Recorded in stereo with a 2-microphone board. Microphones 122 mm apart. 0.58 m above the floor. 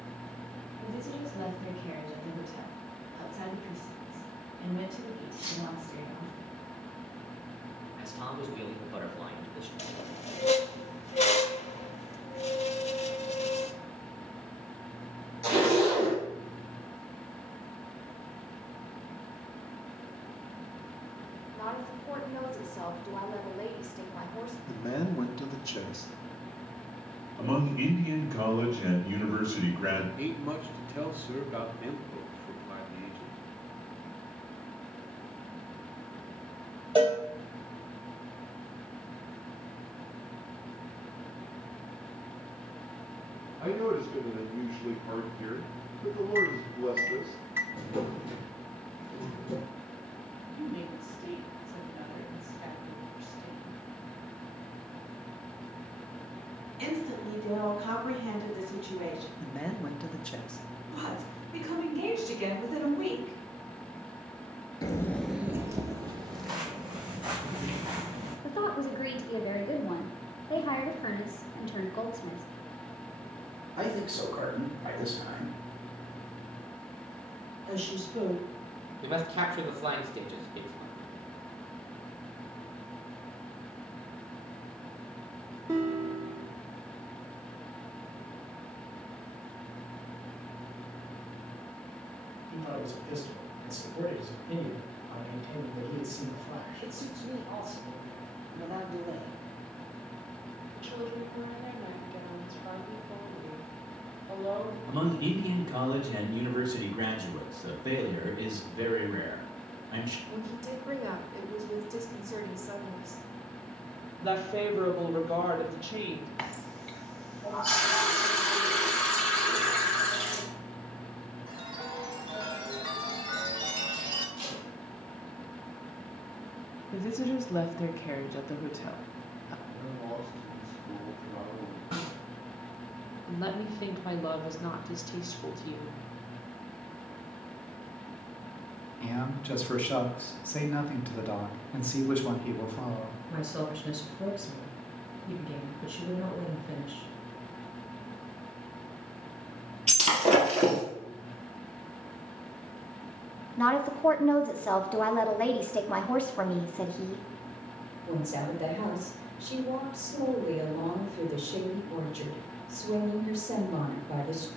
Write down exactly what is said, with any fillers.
The visitors left their carriage at the hotel, outside the precincts, and went to the gate to the monastery to open. As Tom was wheeling the butterfly into the street, not if the court knows itself do I let a lady stick my horse. The man went to the chase. Among Indian college and university grad ain't much to tell, sir, about them folks, replied the agent. I know it has been an unusually hard year, but the Lord has blessed us. You make a mistake, said another, Inspector Stain. Instantly, Darrell comprehended the situation. The man went to the chase. What? Become engaged again within a week? The thought was agreed to be a very good one. They hired a furnace and turned goldsmith. I think so, Carton, by this time. As she spoke, we must capture the flying stages, he explained. He thought it was a pistol and supported his opinion by maintaining that he had seen the flash. It suits me also, then, and without delay. The children were in their nightgowns, front and full leaf. Alone. Among Indian college and university graduates, a failure is very rare. I'm sh- when he did bring up, it was with disconcerting suddenness. That favorable regard of the chained. The visitors left their carriage at the hotel. We're lost in this world without a woman. And let me think my love is not distasteful to you. And, just for shucks, say nothing to the doc and see which one he will follow. My selfishness provokes me, he began, but she would not let him finish. Not if the court knows itself do I let a lady stake my horse for me, said he. Once out of the house, she walked slowly along through the shady orchard, swinging her sunbonnet by the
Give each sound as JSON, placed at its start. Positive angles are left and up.
{"t": 0.8, "sound": "a woman speaking", "side_deg": -60, "distance_m": 3.5}
{"t": 5.3, "sound": "keys jangling", "side_deg": -50, "distance_m": 3.5}
{"t": 8.0, "sound": "a man speaking", "side_deg": -5, "distance_m": 1.4}
{"t": 9.8, "sound": "a squeak", "side_deg": 65, "distance_m": 0.5}
{"t": 15.4, "sound": "a zipper", "side_deg": -60, "distance_m": 3.5}
{"t": 21.6, "sound": "a woman speaking", "side_deg": 10, "distance_m": 1.0}
{"t": 24.7, "sound": "a man speaking", "side_deg": 30, "distance_m": 0.7}
{"t": 27.4, "sound": "a man speaking", "side_deg": -30, "distance_m": 1.6}
{"t": 30.2, "sound": "a man speaking", "side_deg": -15, "distance_m": 0.9}
{"t": 37.0, "sound": "a cowbell", "side_deg": -45, "distance_m": 2.5}
{"t": 43.6, "sound": "a man speaking", "side_deg": -45, "distance_m": 3.0}
{"t": 46.4, "sound": "a microwave", "side_deg": -20, "distance_m": 0.6}
{"t": 47.7, "sound": "a drawer", "side_deg": -45, "distance_m": 3.0}
{"t": 50.5, "sound": "a woman speaking", "side_deg": -60, "distance_m": 3.0}
{"t": 56.8, "sound": "a woman speaking", "side_deg": -55, "distance_m": 3.5}
{"t": 59.4, "sound": "a man speaking", "side_deg": 5, "distance_m": 0.6}
{"t": 60.9, "sound": "a woman speaking", "side_deg": -70, "distance_m": 3.5}
{"t": 64.8, "sound": "footsteps", "side_deg": 35, "distance_m": 0.6}
{"t": 68.4, "sound": "a woman speaking", "side_deg": 35, "distance_m": 1.2}
{"t": 73.8, "sound": "a man speaking", "side_deg": -45, "distance_m": 1.5}
{"t": 77.7, "sound": "a woman speaking", "side_deg": -70, "distance_m": 2.5}
{"t": 79.0, "sound": "a man speaking", "side_deg": -50, "distance_m": 1.4}
{"t": 85.7, "sound": "a guitar", "side_deg": -25, "distance_m": 1.0}
{"t": 92.5, "sound": "a man speaking", "side_deg": -60, "distance_m": 3.5}
{"t": 96.8, "sound": "a man speaking", "side_deg": -55, "distance_m": 1.0}
{"t": 100.8, "sound": "a woman speaking", "side_deg": -45, "distance_m": 2.0}
{"t": 104.9, "sound": "a man speaking", "side_deg": -35, "distance_m": 1.5}
{"t": 110.3, "sound": "a woman speaking", "side_deg": -25, "distance_m": 1.6}
{"t": 114.2, "sound": "a woman speaking", "side_deg": -55, "distance_m": 1.5}
{"t": 116.4, "sound": "a running tap", "side_deg": 5, "distance_m": 1.2}
{"t": 121.5, "sound": "a chime", "side_deg": -45, "distance_m": 1.1}
{"t": 124.4, "sound": "tape being pulled", "side_deg": -40, "distance_m": 2.5}
{"t": 126.9, "sound": "a woman speaking", "side_deg": 20, "distance_m": 0.6}
{"t": 129.7, "sound": "a man speaking", "side_deg": -30, "distance_m": 3.0}
{"t": 131.9, "sound": "a snare drum", "side_deg": -50, "distance_m": 2.5}
{"t": 133.3, "sound": "a woman speaking", "side_deg": 30, "distance_m": 0.7}
{"t": 139.0, "sound": "a man speaking", "side_deg": 15, "distance_m": 1.0}
{"t": 143.3, "sound": "a woman speaking", "side_deg": -20, "distance_m": 1.8}
{"t": 149.9, "sound": "breaking glass", "side_deg": -65, "distance_m": 2.0}
{"t": 153.6, "sound": "a woman speaking", "side_deg": 10, "distance_m": 0.6}
{"t": 158.1, "sound": "a woman speaking", "side_deg": -65, "distance_m": 2.5}